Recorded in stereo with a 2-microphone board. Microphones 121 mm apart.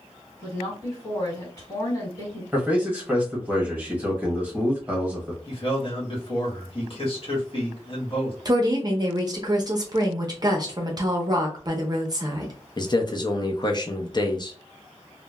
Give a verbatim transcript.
but not before it had torn and bitten. Her face expressed the pleasure she took in the smooth petals of the... He fell down before her. He kissed her feet, and both. Toward evening they reached a crystal spring which gushed from a tall rock by the roadside. His death is only a question of days.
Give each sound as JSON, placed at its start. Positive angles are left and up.
{"t": 0.4, "sound": "a woman speaking", "side_deg": 35, "distance_m": 1.6}
{"t": 2.5, "sound": "a man speaking", "side_deg": -15, "distance_m": 1.4}
{"t": 5.5, "sound": "a man speaking", "side_deg": 50, "distance_m": 1.2}
{"t": 8.4, "sound": "a woman speaking", "side_deg": -35, "distance_m": 0.6}
{"t": 12.8, "sound": "a man speaking", "side_deg": 40, "distance_m": 0.5}